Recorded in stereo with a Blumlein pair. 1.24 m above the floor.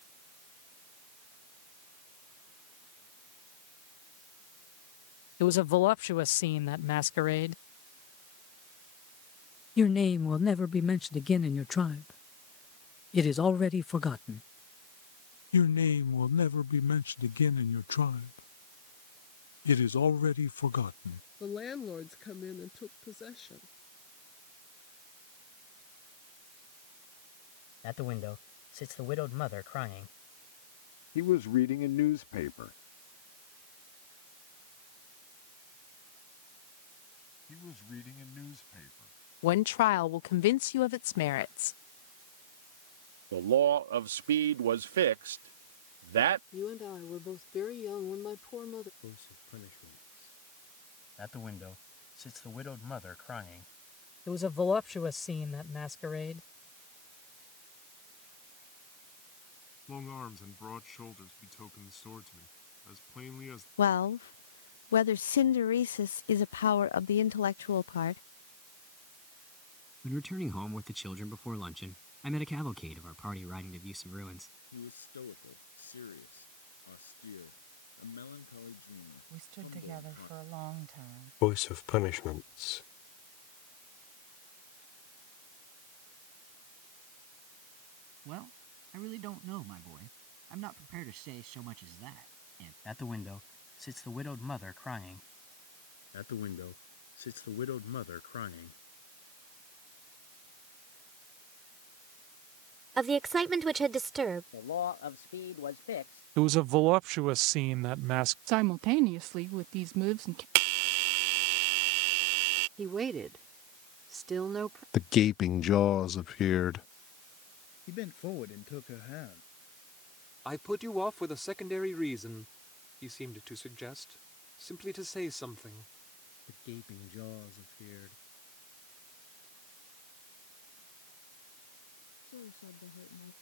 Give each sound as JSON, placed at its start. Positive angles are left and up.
{"t": 5.4, "sound": "a man speaking", "azimuth_deg": 50}
{"t": 9.8, "sound": "a man speaking", "azimuth_deg": 20}
{"t": 15.5, "sound": "a man speaking", "azimuth_deg": 70}
{"t": 21.4, "sound": "a woman speaking", "azimuth_deg": 20}
{"t": 27.8, "sound": "a man speaking", "azimuth_deg": 45}
{"t": 31.1, "sound": "a man speaking", "azimuth_deg": 55}
{"t": 37.5, "sound": "a man speaking", "azimuth_deg": 20}
{"t": 39.4, "sound": "a woman speaking", "azimuth_deg": 55}
{"t": 43.3, "sound": "a man speaking", "azimuth_deg": -65}
{"t": 46.5, "sound": "a woman speaking", "azimuth_deg": 30}
{"t": 49.0, "sound": "a man speaking", "azimuth_deg": 55}
{"t": 51.2, "sound": "a man speaking", "azimuth_deg": 20}
{"t": 54.3, "sound": "a man speaking", "azimuth_deg": 15}
{"t": 59.9, "sound": "a man speaking", "azimuth_deg": 20}
{"t": 63.8, "sound": "a woman speaking", "azimuth_deg": 65}
{"t": 70.0, "sound": "a man speaking", "azimuth_deg": 0}
{"t": 74.7, "sound": "a man speaking", "azimuth_deg": 70}
{"t": 79.3, "sound": "a woman speaking", "azimuth_deg": -45}
{"t": 81.4, "sound": "a man speaking", "azimuth_deg": 40}
{"t": 88.2, "sound": "a man speaking", "azimuth_deg": -40}
{"t": 92.8, "sound": "a man speaking", "azimuth_deg": 10}
{"t": 96.1, "sound": "a man speaking", "azimuth_deg": 60}
{"t": 103.0, "sound": "a woman speaking", "azimuth_deg": -15}
{"t": 104.5, "sound": "a man speaking", "azimuth_deg": 60}
{"t": 106.4, "sound": "a man speaking", "azimuth_deg": -40}
{"t": 108.5, "sound": "a woman speaking", "azimuth_deg": -40}
{"t": 110.5, "sound": "a bell", "azimuth_deg": -45}
{"t": 112.8, "sound": "a woman speaking", "azimuth_deg": -20}
{"t": 114.9, "sound": "a man speaking", "azimuth_deg": 30}
{"t": 117.9, "sound": "a man speaking", "azimuth_deg": 40}
{"t": 120.5, "sound": "a man speaking", "azimuth_deg": 5}
{"t": 126.5, "sound": "a man speaking", "azimuth_deg": 45}
{"t": 132.2, "sound": "a woman speaking", "azimuth_deg": 65}